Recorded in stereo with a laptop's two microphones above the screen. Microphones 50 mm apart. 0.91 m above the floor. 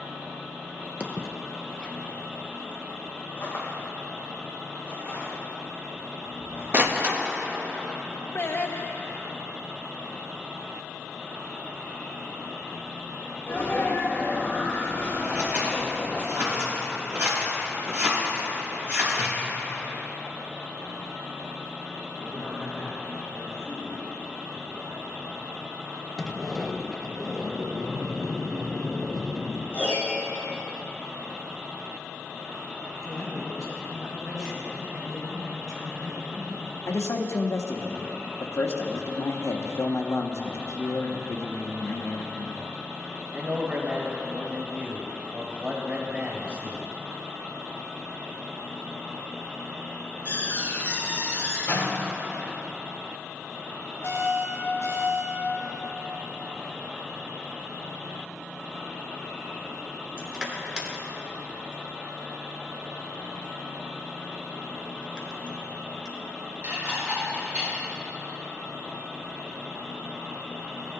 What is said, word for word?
I decided to investigate. But first I lifted my head to fill my lungs with pure and freaking air. And over that point of view of what Red Man is doing.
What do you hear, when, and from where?
1.0 s footsteps: 20° right (ahead or behind), 0.9 m; by 6.6 s 45° left (ahead or behind), 5.5 m
6.7 s a door slam: 40° right (ahead or behind), 0.8 m
8.3 s singing: 50° left (ahead or behind), 0.7 m
13.5 s a sneeze: 35° left (ahead or behind), 1.3 m
15.2 s scissors: 45° right (ahead or behind), 4 m
22.2 s a man speaking: 15° left (ahead or behind), 1.9 m
26.2 s a sliding door: 5° left (ahead or behind), 0.7 m
29.7 s a piano: 30° left (ahead or behind), 2.5 m
33.0 s a man speaking: 5° right (ahead or behind), 4 m
36.9 s a man speaking: 65° left (ahead or behind), 1.1 m
43.3 s a man speaking: 25° right (ahead or behind), 1.7 m
50.2 s a door slam: 45° left (ahead or behind), 1.5 m
54.0 s an alarm: 65° left (ahead or behind), 4 m
60.2 s crushing: 15° right (ahead or behind), 1.2 m
66.6 s dishes clattering: 40° right (ahead or behind), 3 m